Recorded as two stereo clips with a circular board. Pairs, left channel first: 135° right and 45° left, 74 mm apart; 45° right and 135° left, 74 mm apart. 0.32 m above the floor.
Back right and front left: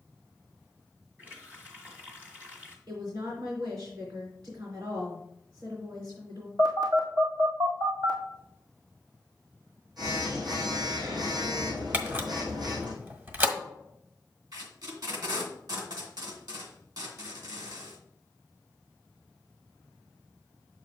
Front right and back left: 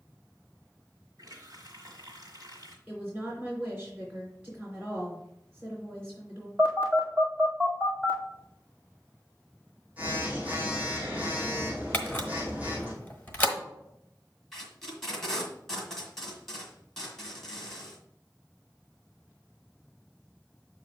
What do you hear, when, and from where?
1.2 s a running tap: 110° left, 1.7 m
2.9 s a woman speaking: 55° left, 2.5 m
6.6 s a phone buzzing: 65° left, 1.9 m
11.9 s a camera shutter: 5° left, 1.1 m
14.5 s tape being pulled: 40° left, 1.6 m